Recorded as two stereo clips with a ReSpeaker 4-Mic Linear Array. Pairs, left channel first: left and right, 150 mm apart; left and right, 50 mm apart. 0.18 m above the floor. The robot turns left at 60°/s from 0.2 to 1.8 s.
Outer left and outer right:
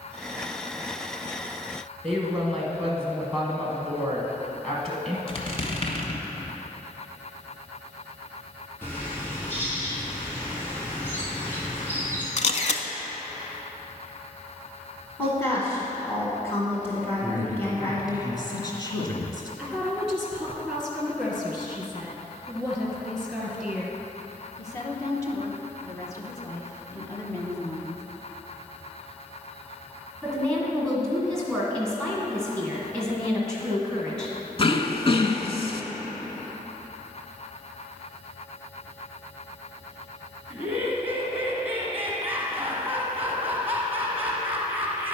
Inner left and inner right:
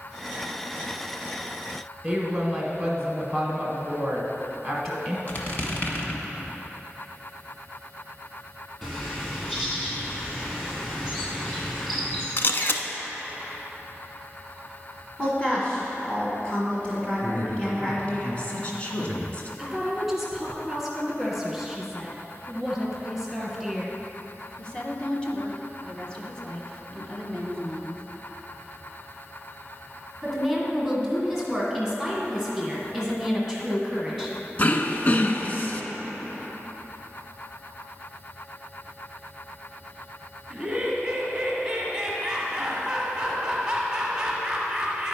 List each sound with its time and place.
2.0 s a woman speaking: 5° left (ahead or behind), 1.2 m
5.3 s a squeak: 40° left (ahead or behind), 1.1 m
8.8 s a bird: 10° left (ahead or behind), 3 m
12.4 s a camera shutter: 50° left (ahead or behind), 0.6 m
15.2 s a woman speaking: 15° left (ahead or behind), 1.6 m
17.2 s a woman speaking: 30° left (ahead or behind), 2.5 m
19.6 s a woman speaking: centre (ahead or behind), 2 m
24.6 s a woman speaking: 20° left (ahead or behind), 1.0 m
30.2 s a woman speaking: 5° left (ahead or behind), 2 m
34.6 s throat clearing: 40° left (ahead or behind), 0.5 m
40.5 s laughter: 15° right (ahead or behind), 1.5 m